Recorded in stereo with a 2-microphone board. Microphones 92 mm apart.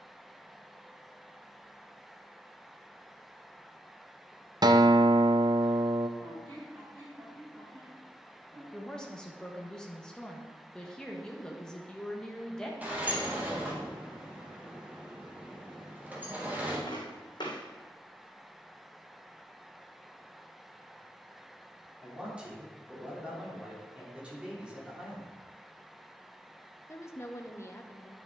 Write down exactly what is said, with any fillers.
Oh, your horse must have broken loose in the storm. But here you look as if you were nearly dead. I want to, but what about my wife and the two babies at the island? There was no one in the abdomen.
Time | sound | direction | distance
4.6 | a guitar | 50° right (ahead or behind) | 0.6 m
6.2 | a squeak | 45° right (ahead or behind) | 4.5 m
8.7 | a woman speaking | 10° left (ahead or behind) | 1.5 m
12.8 | a sliding door | 20° right (ahead or behind) | 1.9 m
16.9 | footsteps | 55° left (ahead or behind) | 3 m
22.0 | a man speaking | 10° right (ahead or behind) | 3.5 m
26.9 | a woman speaking | 30° left (ahead or behind) | 0.7 m